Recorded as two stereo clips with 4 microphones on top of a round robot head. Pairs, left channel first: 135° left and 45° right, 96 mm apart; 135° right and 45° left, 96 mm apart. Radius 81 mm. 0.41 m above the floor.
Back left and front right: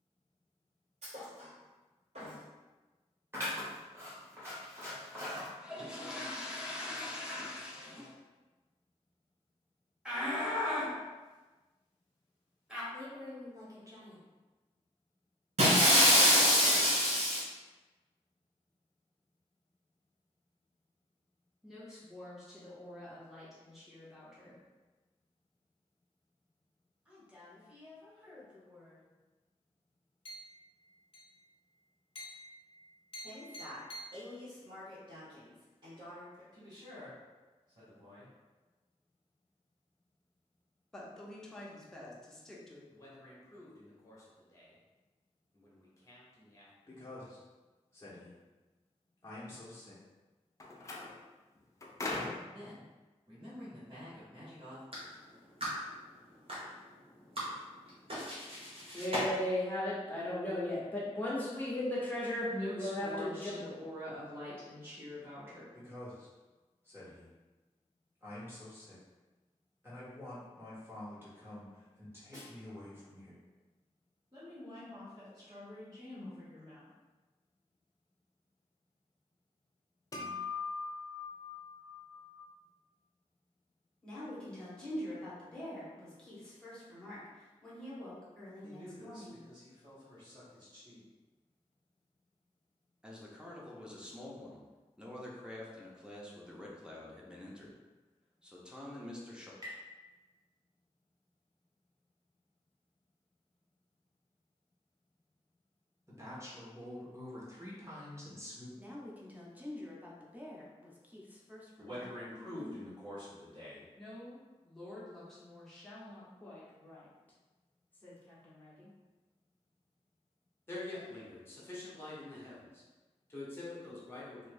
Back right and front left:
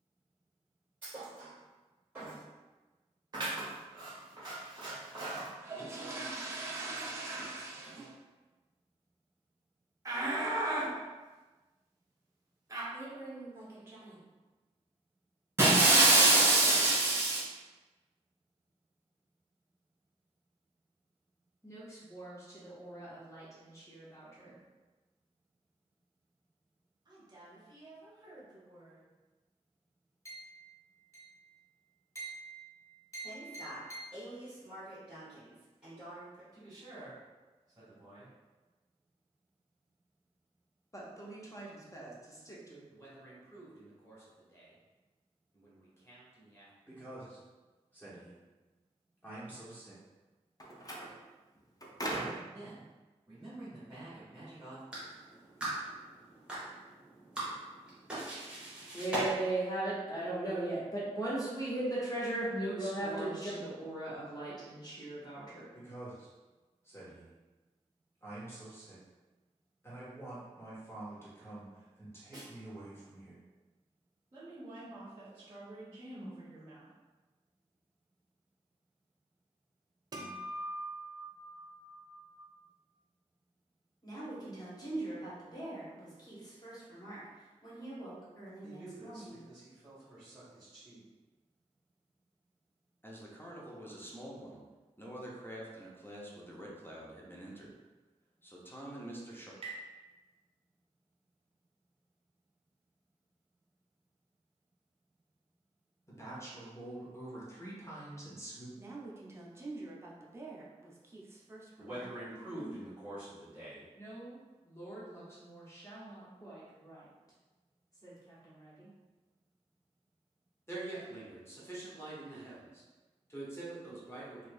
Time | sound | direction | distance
1.0 | a thud | 30° right | 2.0 m
3.3 | scissors | 15° left | 1.8 m
5.6 | a toilet flushing | 30° left | 0.8 m
10.1 | a shout | 30° left | 1.4 m
12.9 | a woman speaking | 10° right | 1.4 m
15.6 | breaking glass | 25° right | 0.9 m
21.6 | a woman speaking | 125° right | 0.8 m
27.1 | a woman speaking | 35° left | 1.4 m
30.2 | a clink | 165° left | 1.0 m
33.2 | a woman speaking | 35° right | 1.6 m
36.5 | a man speaking | 5° right | 1.9 m
40.9 | a woman speaking | 140° right | 0.8 m
42.9 | a man speaking | 175° left | 1.2 m
46.9 | a man speaking | 165° left | 0.9 m
50.6 | a door slam | 175° right | 0.6 m
52.5 | a man speaking | 20° right | 1.9 m
54.9 | a clap | 35° right | 1.3 m
58.9 | a woman speaking | 160° right | 1.2 m
62.5 | a woman speaking | 105° right | 1.2 m
65.7 | a man speaking | 90° right | 1.7 m
72.3 | a snare drum | 5° left | 1.7 m
74.3 | a woman speaking | 10° right | 1.3 m
80.1 | a guitar | 85° left | 0.6 m
84.0 | a woman speaking | 145° right | 1.6 m
88.6 | a man speaking | 15° right | 1.6 m
93.0 | a man speaking | 110° right | 0.8 m
99.6 | tapping | 15° left | 0.8 m
106.1 | a woman speaking | 90° right | 1.2 m
108.8 | a woman speaking | 15° left | 0.8 m
111.8 | a man speaking | 30° right | 1.7 m
114.0 | a woman speaking | 145° right | 1.0 m
116.4 | a woman speaking | 160° right | 1.3 m
120.7 | a man speaking | straight behind | 1.2 m